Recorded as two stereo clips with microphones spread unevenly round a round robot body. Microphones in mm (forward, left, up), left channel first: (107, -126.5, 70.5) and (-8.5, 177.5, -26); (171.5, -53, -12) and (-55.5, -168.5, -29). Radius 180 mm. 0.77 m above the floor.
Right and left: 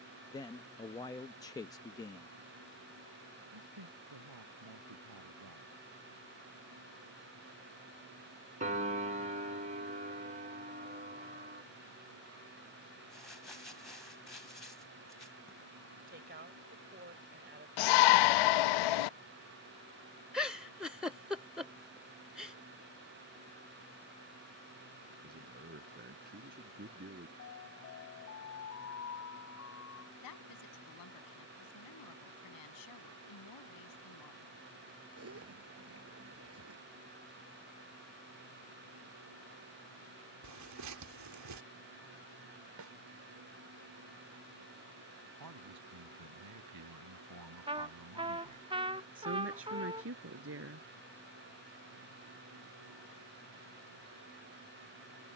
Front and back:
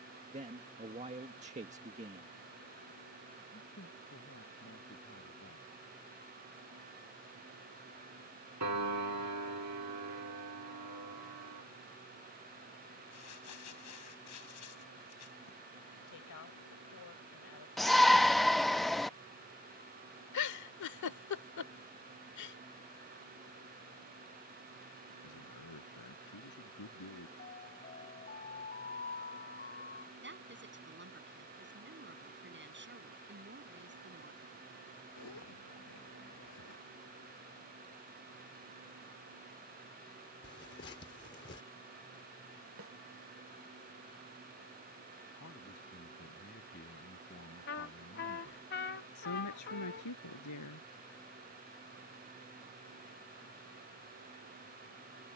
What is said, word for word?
Then a wild chase began. I think perhaps I should try again. Take out the fork and out of She was a good girl. That visit to the lumber camp was memorable for Nan Sherwood in more ways than one. So much for my pupil, dear.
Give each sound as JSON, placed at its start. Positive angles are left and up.
{"t": 0.3, "sound": "a man speaking", "azimuth_deg": -165}
{"t": 3.5, "sound": "a man speaking", "azimuth_deg": 85}
{"t": 8.6, "sound": "a piano", "azimuth_deg": 175}
{"t": 13.1, "sound": "crumpling", "azimuth_deg": 20}
{"t": 16.1, "sound": "a woman speaking", "azimuth_deg": 50}
{"t": 17.8, "sound": "a shout", "azimuth_deg": -65}
{"t": 20.3, "sound": "a giggle", "azimuth_deg": 25}
{"t": 25.2, "sound": "a man speaking", "azimuth_deg": 50}
{"t": 27.4, "sound": "an alarm", "azimuth_deg": -25}
{"t": 30.2, "sound": "a woman speaking", "azimuth_deg": -110}
{"t": 35.2, "sound": "a zipper", "azimuth_deg": 65}
{"t": 40.4, "sound": "tearing paper", "azimuth_deg": 90}
{"t": 42.8, "sound": "a snare drum", "azimuth_deg": 155}
{"t": 45.4, "sound": "a man speaking", "azimuth_deg": 85}
{"t": 47.7, "sound": "a trumpet", "azimuth_deg": 70}
{"t": 49.1, "sound": "a woman speaking", "azimuth_deg": 60}